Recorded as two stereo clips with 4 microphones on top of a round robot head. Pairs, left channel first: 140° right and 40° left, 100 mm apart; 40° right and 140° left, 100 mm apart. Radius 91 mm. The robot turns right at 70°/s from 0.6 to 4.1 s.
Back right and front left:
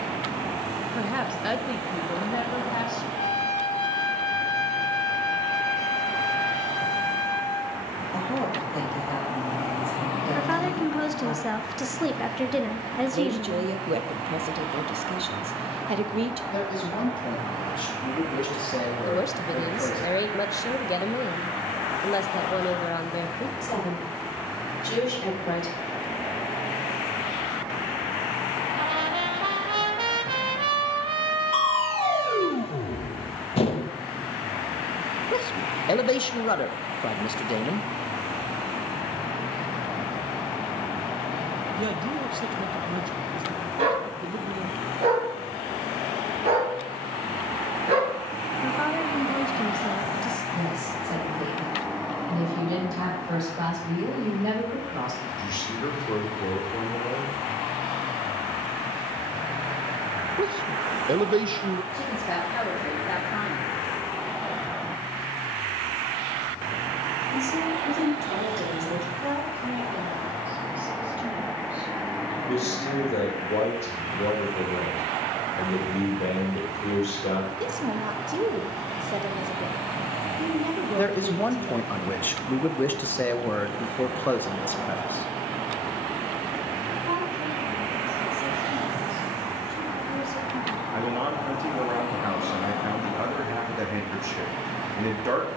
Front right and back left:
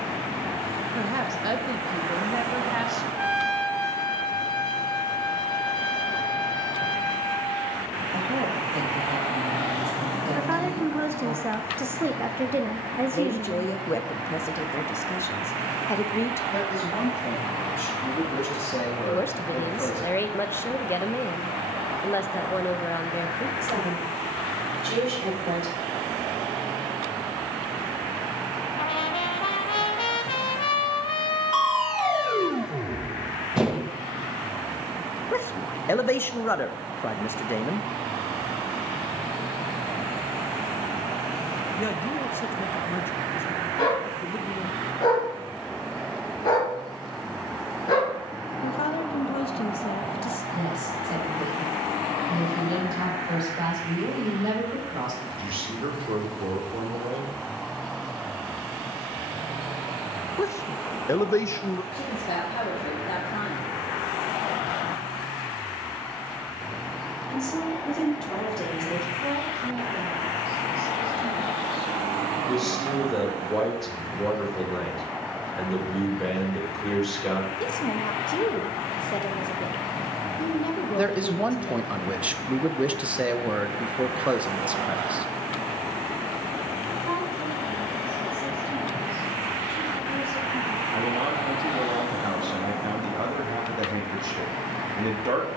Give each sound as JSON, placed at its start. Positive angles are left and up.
{"t": 0.9, "sound": "a woman speaking", "azimuth_deg": 90, "distance_m": 1.0}
{"t": 3.2, "sound": "a trumpet", "azimuth_deg": -150, "distance_m": 1.4}
{"t": 8.1, "sound": "a woman speaking", "azimuth_deg": 155, "distance_m": 5.5}
{"t": 10.3, "sound": "a woman speaking", "azimuth_deg": 125, "distance_m": 0.8}
{"t": 13.1, "sound": "a woman speaking", "azimuth_deg": 25, "distance_m": 1.0}
{"t": 16.5, "sound": "a man speaking", "azimuth_deg": -105, "distance_m": 2.0}
{"t": 19.1, "sound": "a woman speaking", "azimuth_deg": -95, "distance_m": 0.8}
{"t": 23.6, "sound": "a woman speaking", "azimuth_deg": 165, "distance_m": 4.0}
{"t": 28.8, "sound": "a trumpet", "azimuth_deg": 0, "distance_m": 0.8}
{"t": 31.5, "sound": "crushing", "azimuth_deg": -135, "distance_m": 0.8}
{"t": 35.3, "sound": "a man speaking", "azimuth_deg": -105, "distance_m": 0.7}
{"t": 41.7, "sound": "a man speaking", "azimuth_deg": 20, "distance_m": 0.8}
{"t": 43.8, "sound": "a dog barking", "azimuth_deg": 10, "distance_m": 3.0}
{"t": 48.6, "sound": "a woman speaking", "azimuth_deg": -60, "distance_m": 0.7}
{"t": 50.5, "sound": "a woman speaking", "azimuth_deg": 90, "distance_m": 5.0}
{"t": 55.3, "sound": "a man speaking", "azimuth_deg": 170, "distance_m": 2.5}
{"t": 60.4, "sound": "a man speaking", "azimuth_deg": 15, "distance_m": 0.6}
{"t": 61.9, "sound": "a woman speaking", "azimuth_deg": -75, "distance_m": 2.0}
{"t": 67.3, "sound": "a woman speaking", "azimuth_deg": 45, "distance_m": 3.5}
{"t": 69.2, "sound": "a woman speaking", "azimuth_deg": 115, "distance_m": 3.5}
{"t": 72.3, "sound": "a man speaking", "azimuth_deg": -125, "distance_m": 3.5}
{"t": 77.5, "sound": "a woman speaking", "azimuth_deg": -5, "distance_m": 0.9}
{"t": 81.0, "sound": "a man speaking", "azimuth_deg": -170, "distance_m": 0.9}
{"t": 87.0, "sound": "a woman speaking", "azimuth_deg": 75, "distance_m": 7.0}
{"t": 90.9, "sound": "a man speaking", "azimuth_deg": 100, "distance_m": 2.0}